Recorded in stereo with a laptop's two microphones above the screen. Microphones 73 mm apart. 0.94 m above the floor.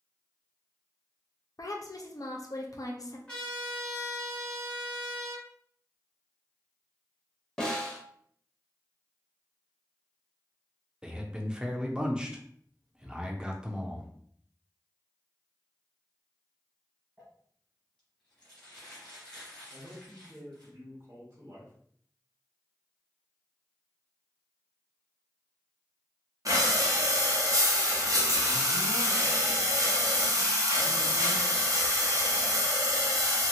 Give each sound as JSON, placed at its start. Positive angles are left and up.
{"t": 1.6, "sound": "a woman speaking", "side_deg": 50, "distance_m": 0.6}
{"t": 3.3, "sound": "a trumpet", "side_deg": 20, "distance_m": 1.4}
{"t": 7.6, "sound": "a snare drum", "side_deg": 15, "distance_m": 0.7}
{"t": 11.0, "sound": "a man speaking", "side_deg": -10, "distance_m": 0.5}
{"t": 17.2, "sound": "crumpling", "side_deg": 10, "distance_m": 1.7}
{"t": 19.7, "sound": "a man speaking", "side_deg": -35, "distance_m": 0.9}
{"t": 26.4, "sound": "breathing", "side_deg": -50, "distance_m": 0.7}